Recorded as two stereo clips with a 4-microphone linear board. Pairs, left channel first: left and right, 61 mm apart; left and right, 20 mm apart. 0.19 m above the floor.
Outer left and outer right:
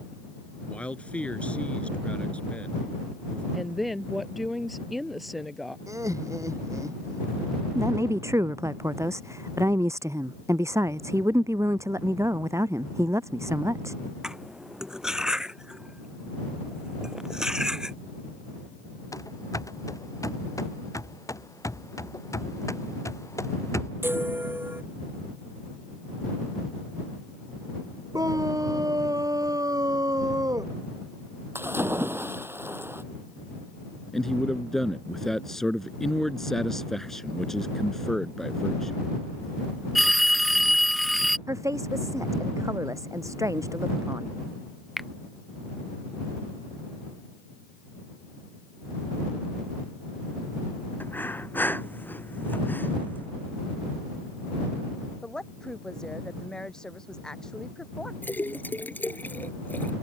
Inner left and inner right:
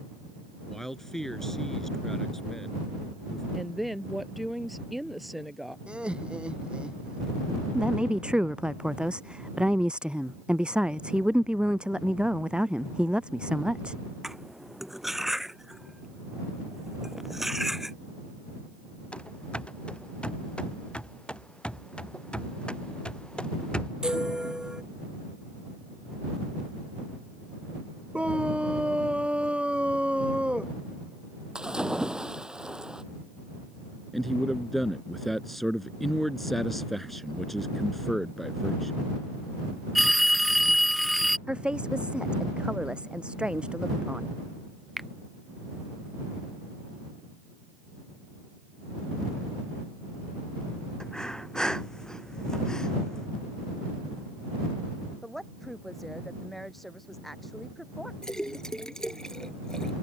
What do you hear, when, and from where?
0.7 s a man speaking: 20° left (ahead or behind)
3.5 s a woman speaking: centre (ahead or behind)
5.9 s laughter: 60° right (ahead or behind)
7.8 s a woman speaking: 55° right (ahead or behind)
14.2 s cutlery clinking: 10° right (ahead or behind)
19.1 s running footsteps: 70° left (ahead or behind); by 23.9 s 55° left (ahead or behind)
24.0 s a chime: 40° right (ahead or behind)
28.1 s a scream: 85° right
31.6 s a splash: 40° right (ahead or behind)
34.1 s a man speaking: 5° left (ahead or behind)
40.0 s a phone ringing: centre (ahead or behind)
41.5 s a woman speaking: 60° right (ahead or behind)
45.0 s a finger snap: centre (ahead or behind)
51.0 s breathing: 35° left (ahead or behind)
55.2 s a woman speaking: 10° left (ahead or behind)
58.2 s a splash: 30° left (ahead or behind)